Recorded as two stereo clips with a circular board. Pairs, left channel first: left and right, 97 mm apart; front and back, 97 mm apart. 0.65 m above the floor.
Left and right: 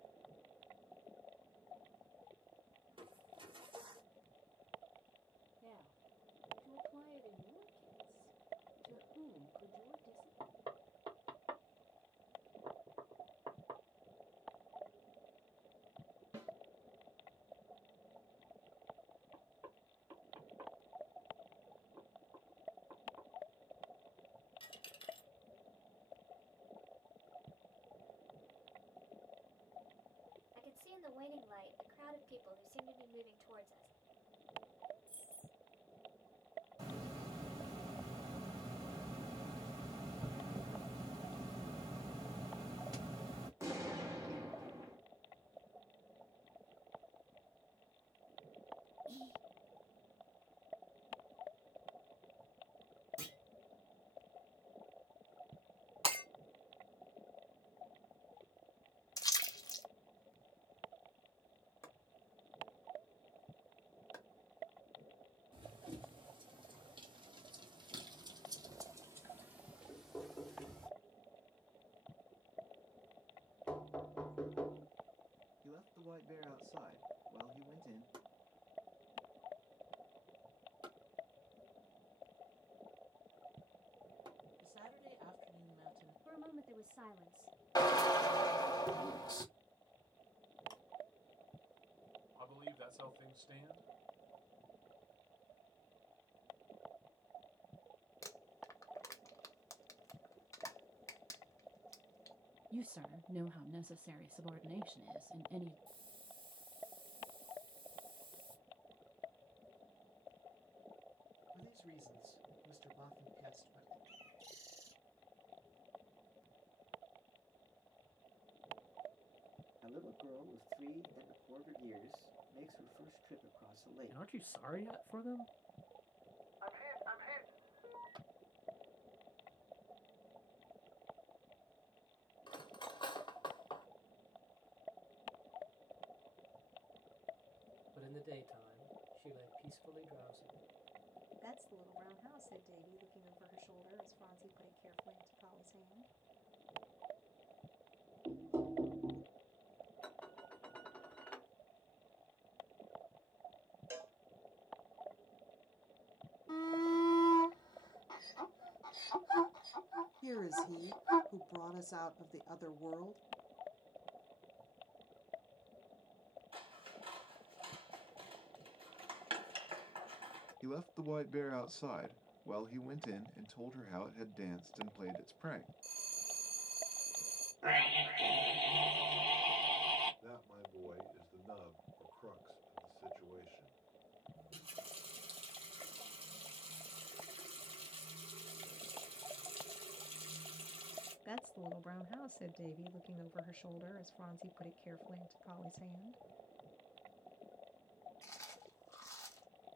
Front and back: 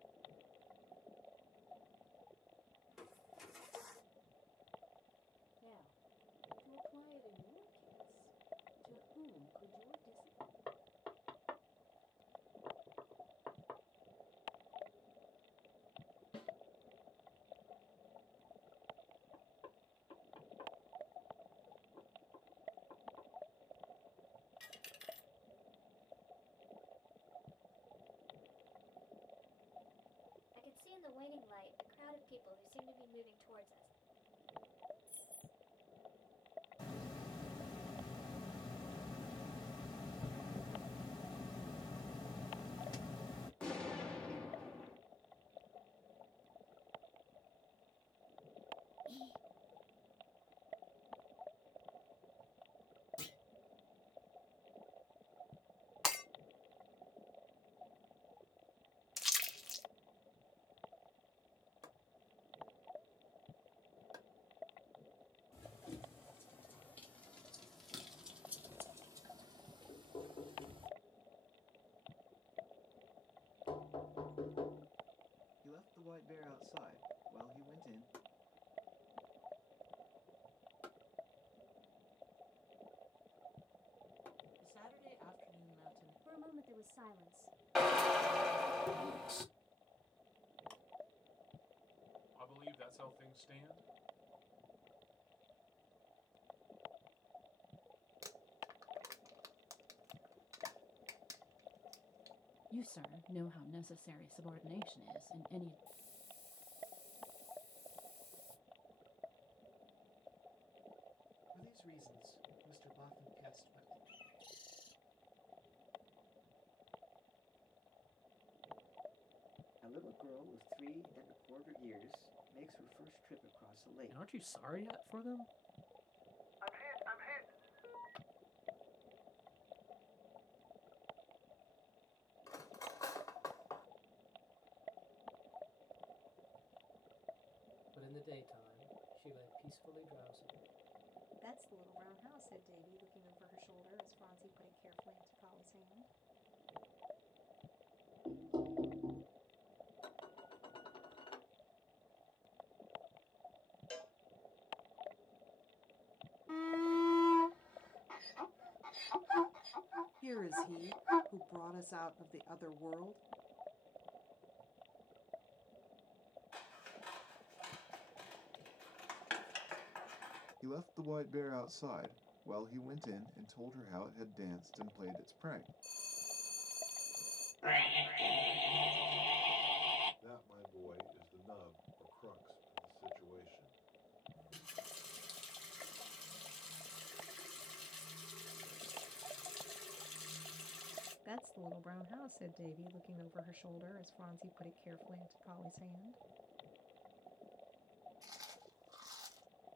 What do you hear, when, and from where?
2.9 s crushing: 90° right, 1.1 m
5.6 s a woman speaking: 25° right, 1.5 m
10.4 s knocking: 75° right, 1.5 m
16.3 s a snare drum: 30° right, 2.5 m
19.3 s knocking: 25° right, 2 m
24.6 s a dropped coin: 95° left, 1.2 m
30.6 s a woman speaking: 35° right, 2 m
35.1 s keys jangling: 105° left, 1.0 m
36.8 s a hiss: 40° right, 2.5 m
43.6 s an explosion: 70° right, 1.3 m
49.1 s whispering: 110° right, 1.3 m
53.2 s a clunk: 35° right, 2 m
56.0 s breaking glass: 90° right, 1.4 m
59.2 s a splash: 90° left, 0.7 m
61.8 s chopping: 145° left, 1.1 m
65.5 s running footsteps: 60° right, 1.9 m; by 70.9 s 170° left, 1.3 m
69.9 s knocking: 15° left, 0.7 m
75.6 s a man speaking: 95° right, 0.9 m
78.1 s chopping: 70° right, 1.6 m
84.6 s a woman speaking: 70° right, 2 m
86.2 s a woman speaking: 160° right, 0.6 m
87.8 s a drill: 90° left, 1.3 m
90.7 s ticking: 80° left, 1.3 m
92.3 s a man speaking: 80° right, 1.7 m
98.2 s crumpling: 135° left, 0.6 m
102.7 s a woman speaking: 45° right, 0.6 m
105.9 s a hiss: 65° right, 1.9 m
111.5 s a man speaking: 30° right, 1.9 m
114.1 s a bird: 35° right, 1.7 m
119.8 s a man speaking: 80° right, 1.2 m
124.1 s a man speaking: 85° left, 0.5 m
126.6 s a man speaking: 110° right, 0.9 m
132.5 s cutlery clinking: 55° left, 0.7 m
137.9 s a man speaking: 30° right, 1.7 m
141.4 s a woman speaking: 130° right, 1.1 m
148.2 s knocking: 150° right, 0.6 m
150.0 s dishes clattering: 15° left, 0.7 m
153.9 s a cowbell: 60° right, 0.8 m
156.5 s a shout: 75° left, 1.1 m
160.2 s a woman speaking: 65° left, 0.7 m
166.5 s scissors: 75° right, 1.8 m
170.6 s a man speaking: 165° left, 0.7 m
175.8 s a bell: 20° right, 1.8 m
177.6 s a scream: 50° right, 2 m
180.2 s a man speaking: 40° right, 2.0 m
184.3 s a running tap: 85° right, 1.6 m
191.2 s a woman speaking: 135° left, 0.5 m
198.2 s chewing: 140° left, 0.9 m